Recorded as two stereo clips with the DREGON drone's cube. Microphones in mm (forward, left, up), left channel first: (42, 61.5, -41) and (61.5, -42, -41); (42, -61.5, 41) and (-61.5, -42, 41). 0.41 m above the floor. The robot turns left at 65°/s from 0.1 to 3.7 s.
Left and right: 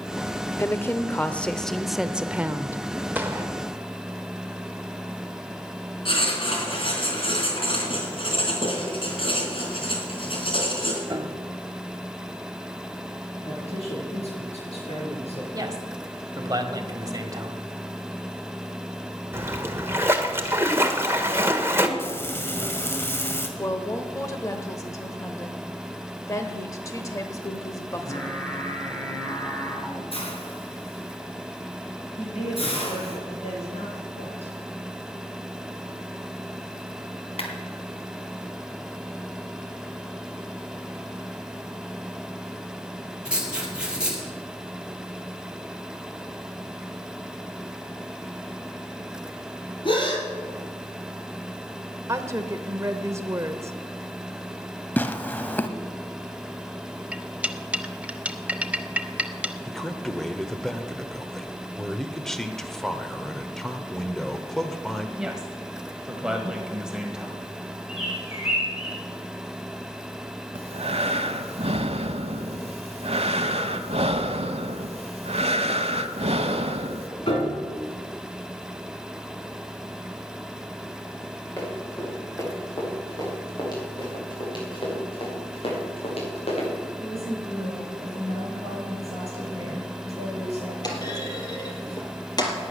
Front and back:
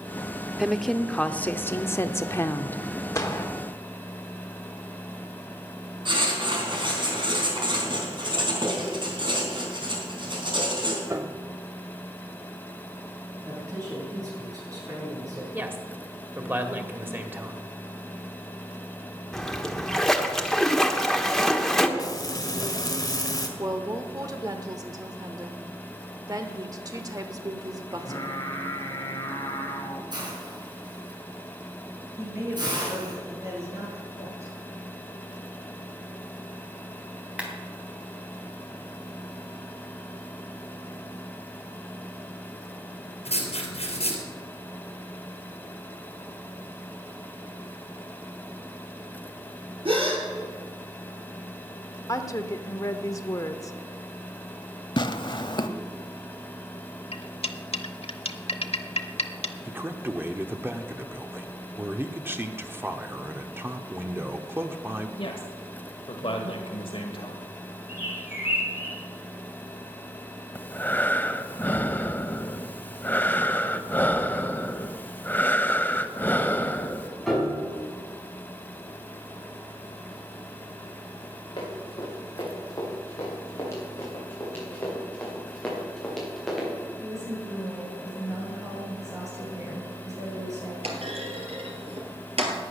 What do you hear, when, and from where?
0.6 s a woman speaking: 90° left, 0.8 m; by 2.8 s 50° right, 0.8 m
3.1 s a gunshot: 30° right, 1.4 m; by 3.5 s 50° right, 1.4 m
6.0 s writing: 130° left, 3.5 m
11.1 s a piano: 130° right, 0.8 m
13.4 s a man speaking: 115° left, 7 m
15.5 s a woman speaking: 125° right, 1.8 m
19.3 s a splash: 95° right, 1.3 m
22.0 s frying: 35° left, 1.7 m
23.6 s a woman speaking: 140° left, 1.0 m
27.9 s singing: 40° left, 3 m
30.1 s a hiss: 125° left, 4.5 m
32.2 s a woman speaking: 105° left, 7 m
37.4 s a clap: 90° left, 3 m
43.2 s writing: straight ahead, 4 m
49.9 s a gasp: 140° left, 3 m
52.1 s a woman speaking: 45° right, 1.1 m
55.0 s tearing paper: 25° left, 0.9 m
57.1 s cutlery clinking: straight ahead, 0.9 m
59.6 s a man speaking: straight behind, 1.0 m
65.2 s a woman speaking: 5° left, 1.7 m
67.9 s a bird: 95° left, 6 m
70.5 s breathing: 85° right, 0.9 m
77.3 s a piano: 75° left, 4.5 m
81.6 s running footsteps: 35° left, 8.5 m; by 86.7 s 80° left, 6.5 m
87.0 s a woman speaking: 110° left, 8.5 m
90.8 s a clunk: 150° left, 2.5 m